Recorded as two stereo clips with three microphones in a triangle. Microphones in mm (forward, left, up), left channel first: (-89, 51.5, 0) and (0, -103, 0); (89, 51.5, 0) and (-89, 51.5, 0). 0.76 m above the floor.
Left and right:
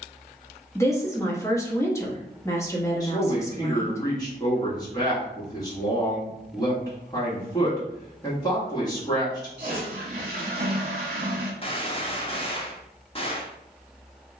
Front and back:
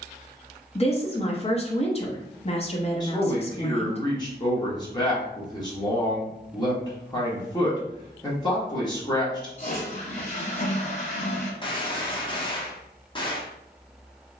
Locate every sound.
0.8 s a woman speaking: 50° left, 0.8 m
3.0 s a man speaking: 60° left, 1.0 m
9.6 s a toilet flushing: 30° right, 1.0 m
11.6 s a gunshot: 65° left, 0.8 m